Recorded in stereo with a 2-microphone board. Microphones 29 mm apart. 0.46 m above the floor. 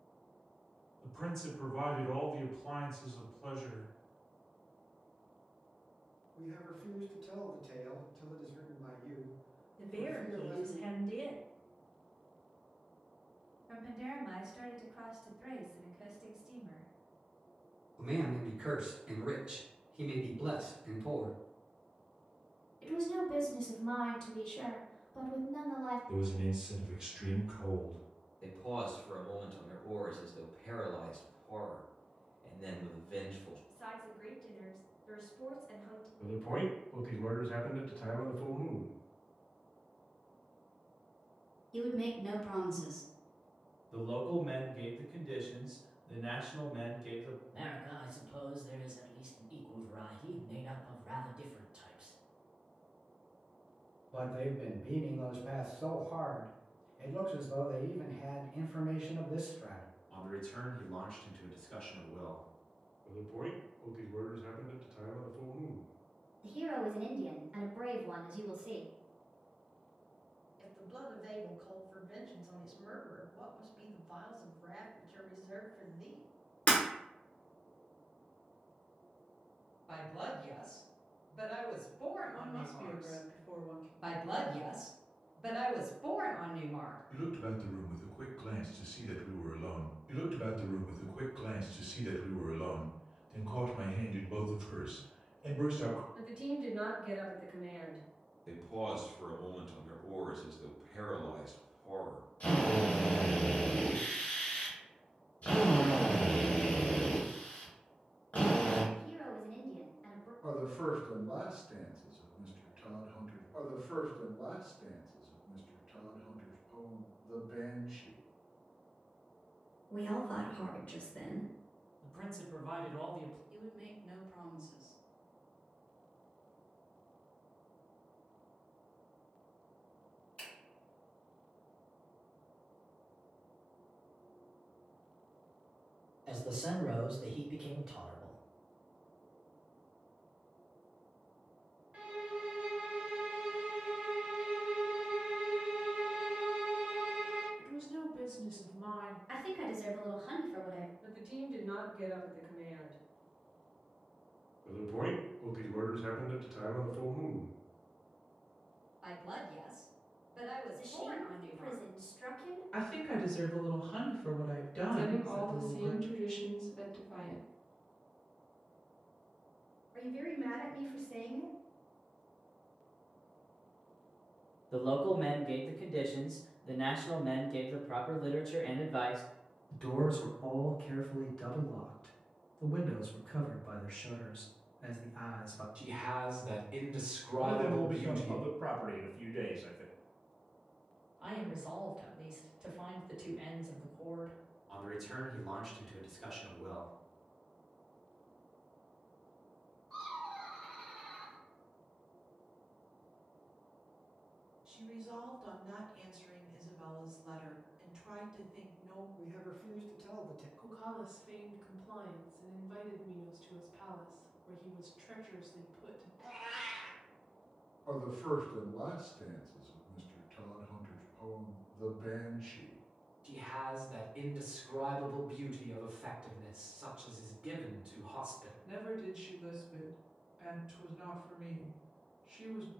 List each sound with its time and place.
1.0 s a man speaking: 10° left (ahead or behind), 1.3 m
6.3 s a man speaking: centre (ahead or behind), 1.3 m
9.8 s a woman speaking: 30° left (ahead or behind), 0.8 m
13.7 s a woman speaking: 20° right (ahead or behind), 0.8 m
18.0 s a man speaking: 35° right (ahead or behind), 1.6 m
22.8 s a woman speaking: 25° left (ahead or behind), 1.8 m
26.1 s a man speaking: 30° right (ahead or behind), 1.5 m
28.4 s a man speaking: 40° left (ahead or behind), 1.1 m
33.7 s a woman speaking: 20° left (ahead or behind), 1.5 m
36.2 s a man speaking: 45° left (ahead or behind), 1.4 m
41.7 s a woman speaking: 5° left (ahead or behind), 0.7 m
43.9 s a man speaking: 10° right (ahead or behind), 1.3 m
47.5 s a man speaking: 35° right (ahead or behind), 1.3 m
54.1 s a man speaking: 20° right (ahead or behind), 1.3 m
60.1 s a man speaking: 30° left (ahead or behind), 1.1 m
63.0 s a man speaking: 30° right (ahead or behind), 0.8 m
66.4 s a woman speaking: 50° right (ahead or behind), 1.1 m
70.6 s a woman speaking: 15° right (ahead or behind), 0.8 m
76.7 s breaking glass: 50° left (ahead or behind), 1.0 m
79.9 s a woman speaking: 15° left (ahead or behind), 1.5 m
82.3 s a woman speaking: 50° left (ahead or behind), 1.2 m
84.0 s a woman speaking: 20° right (ahead or behind), 0.7 m
87.1 s a man speaking: 45° left (ahead or behind), 1.0 m
90.1 s a man speaking: 20° right (ahead or behind), 1.3 m
96.1 s a woman speaking: 30° right (ahead or behind), 1.4 m
98.5 s a man speaking: 5° right (ahead or behind), 0.7 m
102.4 s a drill: 60° left (ahead or behind), 1.0 m
108.9 s a woman speaking: 20° left (ahead or behind), 1.6 m
110.4 s a man speaking: 35° right (ahead or behind), 1.5 m
113.5 s a man speaking: 10° right (ahead or behind), 1.2 m
119.9 s a woman speaking: 50° left (ahead or behind), 1.2 m
122.0 s a man speaking: 15° left (ahead or behind), 0.8 m
123.5 s a woman speaking: 25° right (ahead or behind), 1.1 m
130.4 s a finger snap: 45° left (ahead or behind), 1.6 m
136.3 s a man speaking: 15° right (ahead or behind), 1.1 m
141.9 s a violin: 50° right (ahead or behind), 0.7 m
147.6 s a woman speaking: 5° left (ahead or behind), 1.3 m
149.3 s a woman speaking: 5° right (ahead or behind), 0.7 m
151.0 s a woman speaking: 35° right (ahead or behind), 1.1 m
154.7 s a man speaking: 10° right (ahead or behind), 0.9 m
159.0 s a woman speaking: 25° right (ahead or behind), 1.0 m
160.8 s a woman speaking: 25° left (ahead or behind), 1.1 m
162.7 s a woman speaking: 30° left (ahead or behind), 1.6 m
164.9 s a woman speaking: 10° left (ahead or behind), 1.1 m
169.9 s a woman speaking: 15° left (ahead or behind), 1.7 m
174.7 s a man speaking: 20° left (ahead or behind), 0.8 m
179.7 s a man speaking: 25° left (ahead or behind), 1.4 m
185.8 s a man speaking: 45° right (ahead or behind), 1.0 m
187.3 s a man speaking: 15° right (ahead or behind), 1.8 m
191.2 s a woman speaking: 30° right (ahead or behind), 1.3 m
194.7 s a man speaking: 5° right (ahead or behind), 1.1 m
199.9 s laughter: 10° left (ahead or behind), 1.4 m
204.7 s a woman speaking: 25° right (ahead or behind), 1.2 m
209.2 s a man speaking: 10° left (ahead or behind), 0.8 m
210.6 s a woman speaking: 20° right (ahead or behind), 1.2 m
216.2 s a cat meowing: centre (ahead or behind), 0.5 m
217.8 s a man speaking: 5° left (ahead or behind), 1.5 m
223.2 s a man speaking: 35° right (ahead or behind), 1.0 m
228.6 s a woman speaking: 30° right (ahead or behind), 1.5 m